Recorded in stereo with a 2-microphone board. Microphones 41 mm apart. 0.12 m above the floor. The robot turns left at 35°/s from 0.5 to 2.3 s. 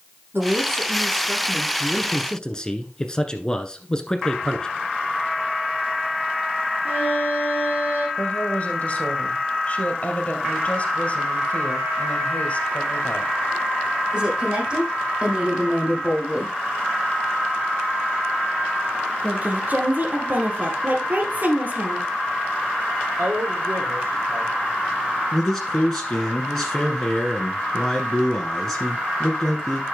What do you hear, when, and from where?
0.3 s a woman speaking: 95° right, 5 m; by 1.7 s 140° right, 5 m
1.8 s a man speaking: 10° left (ahead or behind), 1.2 m; by 4.7 s 20° left (ahead or behind), 1.2 m
6.8 s a violin: 60° right (ahead or behind), 3 m
8.2 s a woman speaking: 30° left (ahead or behind), 2 m
14.1 s a woman speaking: 25° right (ahead or behind), 5 m
19.2 s a woman speaking: 45° right (ahead or behind), 3.5 m
23.2 s a man speaking: 70° right (ahead or behind), 5 m
25.3 s a man speaking: 10° left (ahead or behind), 1.6 m